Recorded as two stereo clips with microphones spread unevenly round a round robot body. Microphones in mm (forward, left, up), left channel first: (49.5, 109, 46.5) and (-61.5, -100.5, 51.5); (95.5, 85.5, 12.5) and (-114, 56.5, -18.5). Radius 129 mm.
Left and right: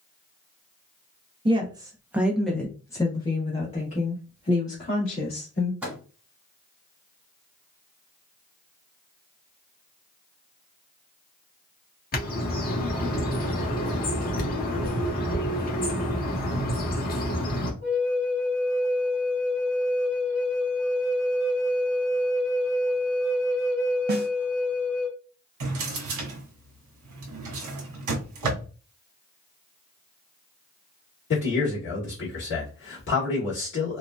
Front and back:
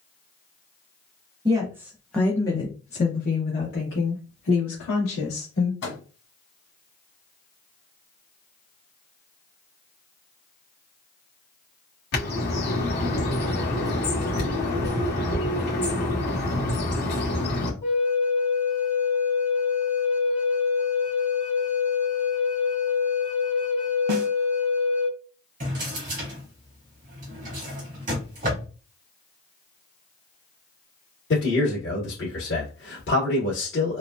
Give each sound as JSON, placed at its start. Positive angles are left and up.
{"t": 1.4, "sound": "a woman speaking", "azimuth_deg": -160, "distance_m": 1.0}
{"t": 5.8, "sound": "a microwave", "azimuth_deg": -35, "distance_m": 1.5}
{"t": 12.1, "sound": "a bird", "azimuth_deg": 35, "distance_m": 1.4}
{"t": 17.8, "sound": "a flute", "azimuth_deg": 50, "distance_m": 2.5}
{"t": 24.1, "sound": "a snare drum", "azimuth_deg": -170, "distance_m": 0.9}
{"t": 25.6, "sound": "a drawer", "azimuth_deg": -110, "distance_m": 1.6}
{"t": 31.3, "sound": "a man speaking", "azimuth_deg": 35, "distance_m": 2.0}